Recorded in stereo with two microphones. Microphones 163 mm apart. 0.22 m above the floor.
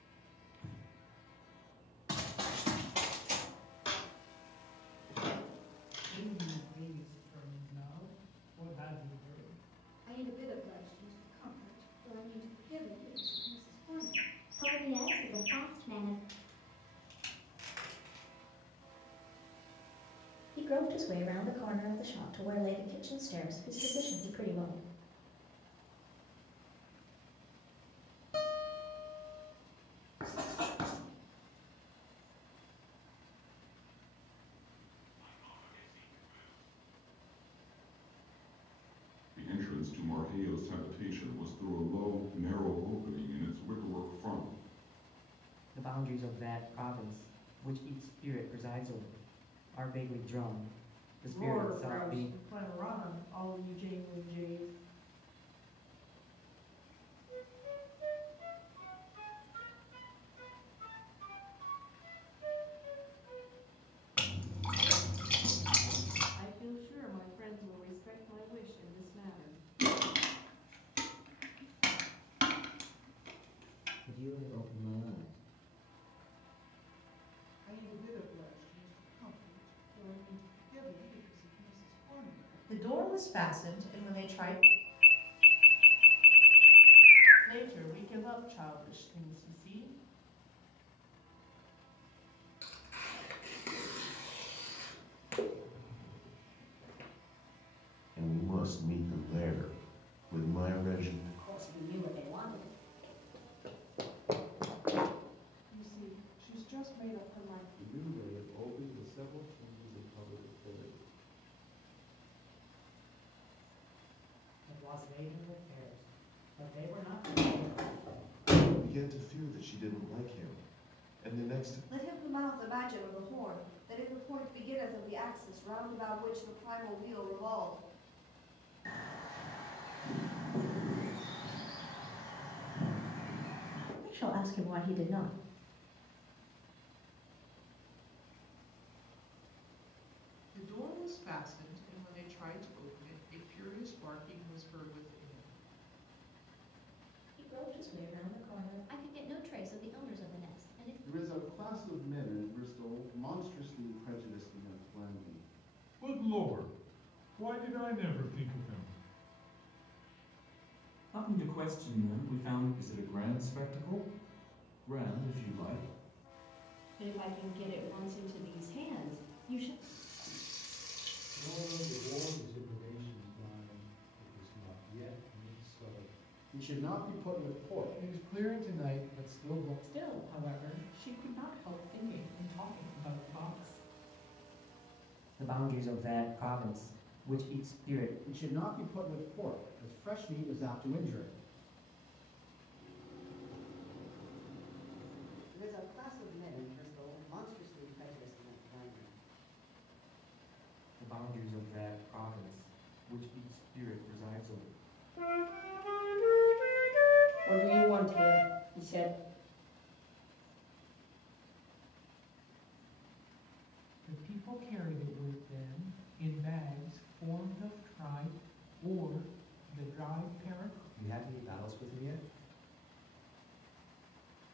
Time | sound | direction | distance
0.5 | breathing | 10° right (ahead or behind) | 0.7 m
2.1 | running footsteps | 25° right (ahead or behind) | 1.2 m
3.9 | a crack | 35° left (ahead or behind) | 1.7 m
6.1 | a woman speaking | 20° left (ahead or behind) | 1.2 m
10.1 | a woman speaking | 25° right (ahead or behind) | 1.6 m
13.2 | a bird | 35° left (ahead or behind) | 0.6 m
14.6 | a woman speaking | 15° left (ahead or behind) | 1.9 m
16.3 | a crack | 20° right (ahead or behind) | 1.7 m
20.6 | a woman speaking | 25° left (ahead or behind) | 1.3 m
23.7 | keys jangling | 10° left (ahead or behind) | 1.2 m
28.3 | a guitar | 55° left (ahead or behind) | 1.2 m
30.2 | writing | 25° right (ahead or behind) | 2 m
35.2 | whispering | 25° left (ahead or behind) | 1.9 m
39.4 | a man speaking | 15° right (ahead or behind) | 1.8 m
45.8 | a man speaking | 10° left (ahead or behind) | 1.0 m
51.3 | a woman speaking | 15° left (ahead or behind) | 1.4 m
57.3 | a flute | 45° right (ahead or behind) | 0.6 m
64.2 | a splash | 10° left (ahead or behind) | 0.8 m
66.3 | a woman speaking | 10° left (ahead or behind) | 1.3 m
69.8 | crushing | 60° right (ahead or behind) | 0.8 m
74.1 | a man speaking | 40° left (ahead or behind) | 1.8 m
77.7 | a woman speaking | 20° right (ahead or behind) | 1.2 m
82.7 | a woman speaking | 15° left (ahead or behind) | 1.0 m
84.6 | an alarm | 5° right (ahead or behind) | 0.7 m
87.5 | a woman speaking | 10° left (ahead or behind) | 1.0 m
92.6 | tearing paper | 15° left (ahead or behind) | 1.1 m
98.2 | a man speaking | 15° left (ahead or behind) | 1.0 m
101.2 | a woman speaking | 35° right (ahead or behind) | 1.3 m
103.0 | running footsteps | 80° right | 1.2 m
105.7 | a woman speaking | 25° left (ahead or behind) | 1.1 m
107.8 | a man speaking | 25° right (ahead or behind) | 1.3 m
114.7 | a man speaking | 35° right (ahead or behind) | 1.5 m
117.2 | a door slam | 20° left (ahead or behind) | 1.6 m
118.8 | a man speaking | centre (ahead or behind) | 1.3 m
121.9 | a woman speaking | 30° right (ahead or behind) | 1.2 m
128.8 | a bird | 25° left (ahead or behind) | 1.1 m
134.0 | a woman speaking | 15° right (ahead or behind) | 1.1 m
140.5 | a woman speaking | centre (ahead or behind) | 1.4 m
147.4 | a woman speaking | 40° right (ahead or behind) | 1.5 m
148.9 | a woman speaking | centre (ahead or behind) | 1.0 m
151.0 | a man speaking | centre (ahead or behind) | 1.4 m
156.0 | a man speaking | 10° right (ahead or behind) | 1.0 m
161.1 | a man speaking | 15° left (ahead or behind) | 1.6 m
162.8 | a man speaking | 15° left (ahead or behind) | 1.3 m
167.0 | a woman speaking | 40° left (ahead or behind) | 1.9 m
169.8 | frying | 25° left (ahead or behind) | 1.4 m
171.3 | a man speaking | 30° right (ahead or behind) | 1.7 m
176.5 | a man speaking | 35° right (ahead or behind) | 1.2 m
178.0 | a man speaking | 5° right (ahead or behind) | 0.9 m
179.8 | a woman speaking | 30° right (ahead or behind) | 1.3 m
185.4 | a man speaking | 20° right (ahead or behind) | 1.0 m
188.3 | a man speaking | 5° left (ahead or behind) | 1.9 m
192.7 | a microwave | 35° left (ahead or behind) | 1.1 m
195.5 | a man speaking | 25° right (ahead or behind) | 1.2 m
201.0 | a man speaking | 10° right (ahead or behind) | 1.1 m
205.2 | a flute | 55° left (ahead or behind) | 0.8 m
207.5 | a woman speaking | 35° left (ahead or behind) | 1.1 m
214.1 | a woman speaking | 5° right (ahead or behind) | 1.0 m
221.0 | a man speaking | 20° left (ahead or behind) | 1.0 m